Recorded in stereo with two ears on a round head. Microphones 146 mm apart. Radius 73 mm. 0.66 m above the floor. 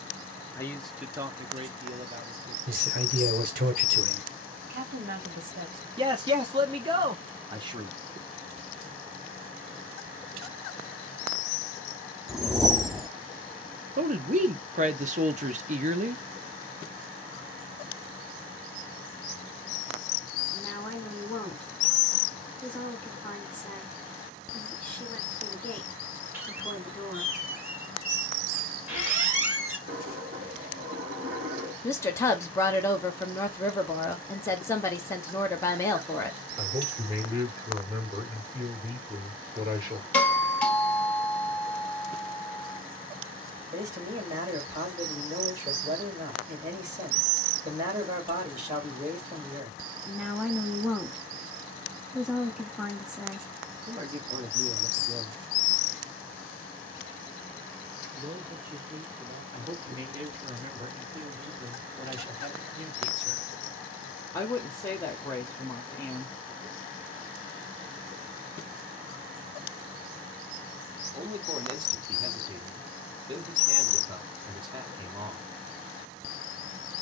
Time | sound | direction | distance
0.6 | a man speaking | 20° left (ahead or behind) | 0.6 m
2.7 | a man speaking | 55° right (ahead or behind) | 1.7 m
4.6 | a woman speaking | 55° right (ahead or behind) | 1.6 m
6.0 | a man speaking | 30° right (ahead or behind) | 1.0 m
12.3 | a whoosh | 5° right (ahead or behind) | 0.8 m
14.0 | a woman speaking | 45° right (ahead or behind) | 0.8 m
20.5 | a woman speaking | 10° left (ahead or behind) | 2 m
26.3 | a squeak | 10° right (ahead or behind) | 2.5 m
29.9 | a dropped coin | 40° right (ahead or behind) | 1.4 m
31.8 | a woman speaking | 20° left (ahead or behind) | 1.1 m
36.6 | a man speaking | 25° right (ahead or behind) | 2.5 m
40.1 | a doorbell | 10° left (ahead or behind) | 1.3 m
43.7 | a man speaking | 25° right (ahead or behind) | 3 m
50.1 | a woman speaking | 5° right (ahead or behind) | 0.7 m
53.9 | a man speaking | 35° right (ahead or behind) | 1.4 m
58.1 | a man speaking | 15° right (ahead or behind) | 1.3 m
59.5 | a man speaking | 30° right (ahead or behind) | 3.5 m
64.3 | a woman speaking | 20° left (ahead or behind) | 1.0 m
71.1 | a man speaking | 30° right (ahead or behind) | 1.8 m